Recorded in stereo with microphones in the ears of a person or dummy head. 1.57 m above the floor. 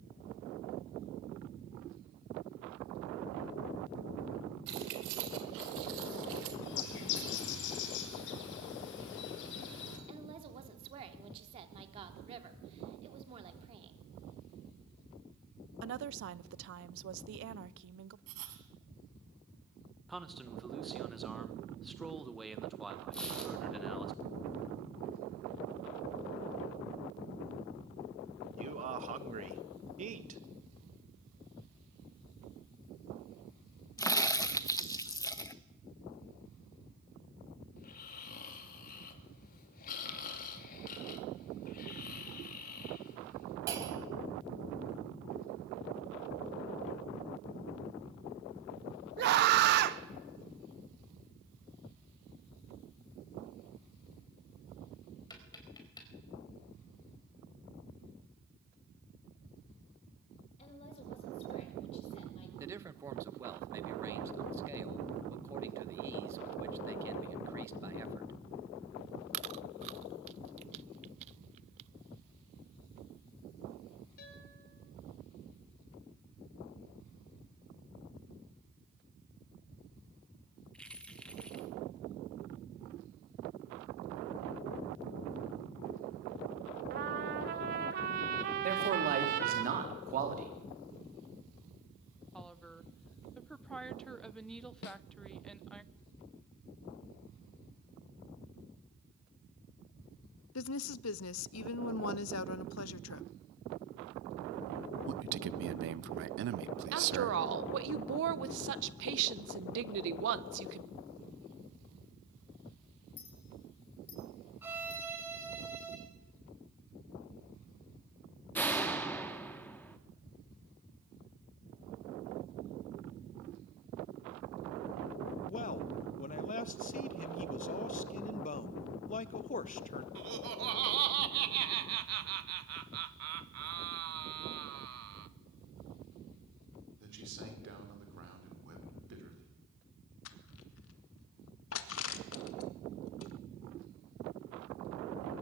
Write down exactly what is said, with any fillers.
Another sign of the times was the anarchy mingled. Coniston, with Lucy on his arm, strolled away in the twilight with Bernard and Alice. You are hungry. Eat. Different forms of wealth may be arranged on a scale according to the ease with which they can be increased by effort. Therefore, life is not quality. Proprietor of a needle factory and iron. Business is business, even when one is out on a pleasure trip. Want you to give me a name for my enemy, please, After sir? all, what you bore with such patience and dignity once, you can... Last seed him, he was all skin and bone, like a horse turned. Then she sank down on the ground and wept bitterly.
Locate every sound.
4.7 s keys jangling: 70° right (ahead or behind), 4 m; by 6.5 s 80° right, 3.5 m
6.6 s a bird: 60° left (ahead or behind), 5.5 m
10.1 s a woman speaking: 40° right (ahead or behind), 3 m
15.8 s a woman speaking: 65° right (ahead or behind), 0.9 m
18.3 s writing: 30° right (ahead or behind), 1.9 m
20.1 s a man speaking: 10° left (ahead or behind), 1.6 m
23.1 s tearing paper: 5° right (ahead or behind), 4 m
28.6 s a man speaking: 30° right (ahead or behind), 1.3 m
34.0 s a crack: 25° left (ahead or behind), 0.9 m
37.8 s snoring: 40° left (ahead or behind), 2.5 m
43.7 s a clunk: 30° right (ahead or behind), 3.5 m
49.2 s a scream: 50° right (ahead or behind), 0.9 m
55.3 s tapping: 10° left (ahead or behind), 4.5 m
60.6 s a woman speaking: 25° left (ahead or behind), 7.5 m
62.6 s a man speaking: 25° right (ahead or behind), 1.3 m
69.3 s chewing: 45° right (ahead or behind), 0.6 m
74.2 s a guitar: 40° left (ahead or behind), 5 m
80.7 s keys jangling: 15° left (ahead or behind), 1.6 m
86.9 s a trumpet: 45° right (ahead or behind), 1.3 m
88.6 s a man speaking: 35° right (ahead or behind), 4 m
92.3 s a woman speaking: 5° right (ahead or behind), 0.9 m
94.8 s a snare drum: 50° left (ahead or behind), 0.6 m
100.5 s a woman speaking: 90° left, 0.7 m
105.1 s a man speaking: 60° right (ahead or behind), 0.5 m
106.9 s a woman speaking: 75° right (ahead or behind), 1.5 m
113.2 s a clink: 25° left (ahead or behind), 6.5 m
114.6 s a violin: centre (ahead or behind), 3 m
118.5 s a door slam: 20° left (ahead or behind), 1.7 m
125.4 s a man speaking: 50° left (ahead or behind), 0.7 m
130.2 s laughter: 75° right (ahead or behind), 1.6 m
137.0 s a man speaking: 55° right (ahead or behind), 5 m
140.2 s crushing: 75° left (ahead or behind), 1.7 m